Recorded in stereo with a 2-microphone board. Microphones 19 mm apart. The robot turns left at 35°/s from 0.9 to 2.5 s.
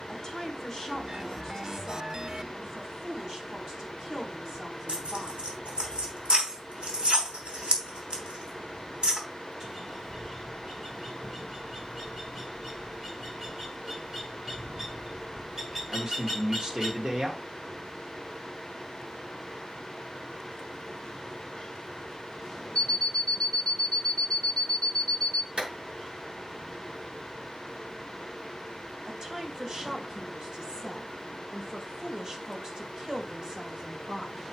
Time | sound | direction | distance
0.1 | a woman speaking | 35° left | 4.5 m
4.9 | tearing paper | 65° right (ahead or behind) | 3 m
9.6 | a bird | 25° right (ahead or behind) | 3 m
15.9 | a man speaking | 40° right (ahead or behind) | 1.5 m
22.8 | an alarm clock | 60° left (ahead or behind) | 0.6 m
25.6 | a clap | 55° right (ahead or behind) | 5 m
29.1 | a woman speaking | 35° right (ahead or behind) | 2.5 m